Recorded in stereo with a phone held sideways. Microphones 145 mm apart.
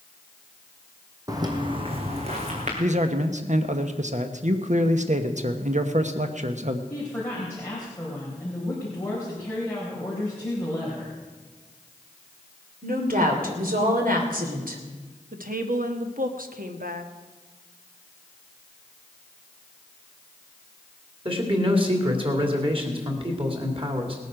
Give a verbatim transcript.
These arguments, and others besides, you clearly stated, sir, in your first lectures of... He had forgotten to ask for one, and the wicked dwarfs had carried out her orders to the letter. No doubt it was all an accident. The table and the books came back. There should be no secrets or reservations from peoples and powers.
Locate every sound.
1.3 s footsteps: 25° right (ahead or behind), 1.9 m; by 2.7 s 50° right (ahead or behind), 3.5 m
2.8 s a man speaking: 55° right (ahead or behind), 1.0 m
6.9 s a woman speaking: 10° left (ahead or behind), 4 m
12.8 s a woman speaking: 80° right, 3 m
15.3 s a woman speaking: 75° right (ahead or behind), 1.3 m
21.2 s a man speaking: 40° right (ahead or behind), 2.5 m